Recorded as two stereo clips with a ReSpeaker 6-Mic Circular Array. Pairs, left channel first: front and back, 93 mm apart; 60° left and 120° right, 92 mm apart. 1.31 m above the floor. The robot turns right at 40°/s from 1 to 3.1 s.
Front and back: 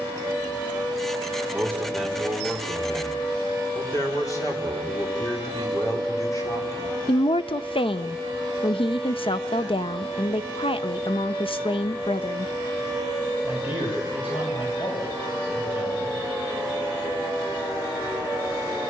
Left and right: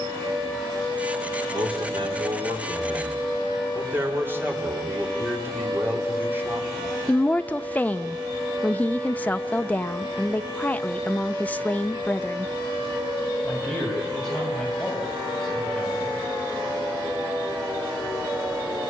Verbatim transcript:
Both of them were working men, but there were several who appeared to be well-to-do shopmen. In mortal fame, when he himself fell down and lay quietly among his slain brethren. "My dear, it's not my fault," said the doctor.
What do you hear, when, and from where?
1.5 s a man speaking: 115° right, 4 m; by 7.0 s 50° right, 4 m
7.1 s a woman speaking: 10° right, 0.7 m
13.4 s a man speaking: 20° right, 7.5 m